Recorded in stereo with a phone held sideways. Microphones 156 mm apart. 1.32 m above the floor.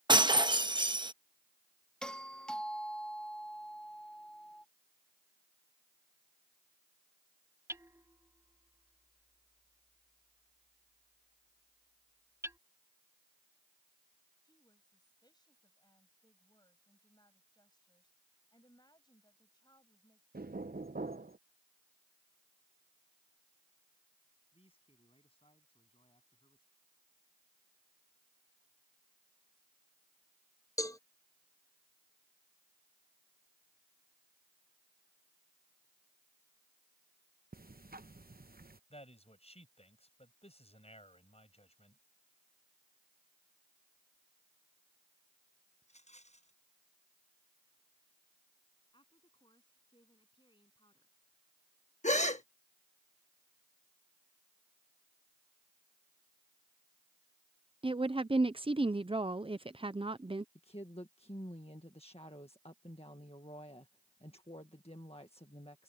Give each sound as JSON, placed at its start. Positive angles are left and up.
{"t": 0.1, "sound": "breaking glass", "side_deg": -30}
{"t": 2.0, "sound": "a doorbell", "side_deg": 5}
{"t": 7.7, "sound": "hammering", "side_deg": -20}
{"t": 14.4, "sound": "a woman speaking", "side_deg": 25}
{"t": 20.3, "sound": "knocking", "side_deg": -75}
{"t": 24.5, "sound": "a man speaking", "side_deg": 35}
{"t": 30.8, "sound": "a cowbell", "side_deg": 20}
{"t": 37.5, "sound": "ticking", "side_deg": -75}
{"t": 38.9, "sound": "a man speaking", "side_deg": 40}
{"t": 45.8, "sound": "a rattle", "side_deg": 45}
{"t": 48.9, "sound": "a woman speaking", "side_deg": 30}
{"t": 52.0, "sound": "a gasp", "side_deg": 50}
{"t": 57.8, "sound": "a woman speaking", "side_deg": -35}
{"t": 60.5, "sound": "a woman speaking", "side_deg": 40}